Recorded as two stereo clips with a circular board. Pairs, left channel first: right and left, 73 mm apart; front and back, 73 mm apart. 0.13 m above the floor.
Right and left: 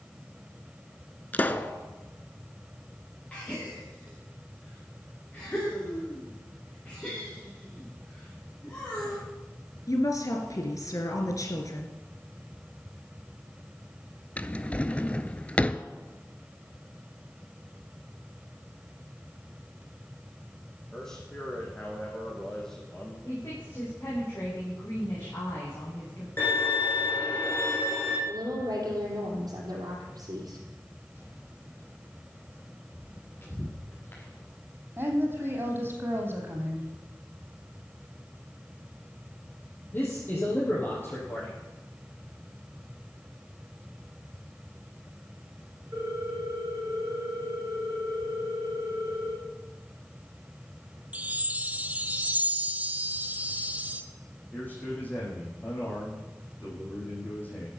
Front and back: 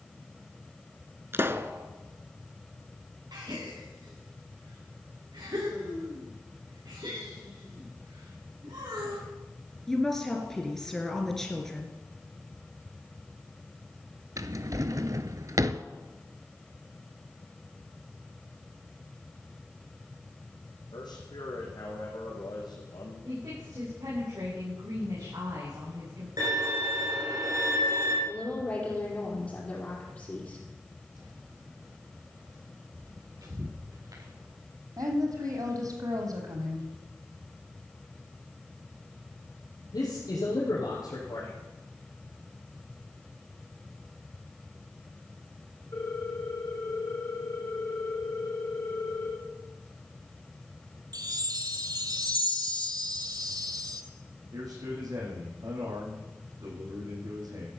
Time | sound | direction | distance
1.3 | a pop | 145° right | 0.8 m
3.3 | a gasp | 160° right | 8 m
9.9 | a woman speaking | 85° right | 2 m
14.4 | a drawer | 155° right | 0.6 m
20.9 | a man speaking | 5° right | 5 m
23.2 | a woman speaking | 145° right | 7.5 m
26.4 | a violin | 150° right | 6.5 m
28.3 | a woman speaking | 65° left | 4.5 m
31.1 | footsteps | 145° right | 6 m
35.0 | a woman speaking | 150° left | 4 m
39.9 | a man speaking | 30° right | 4.5 m
45.9 | a ringtone | 50° left | 4.5 m
51.1 | a chime | 160° left | 1.1 m
54.5 | a man speaking | 155° right | 8 m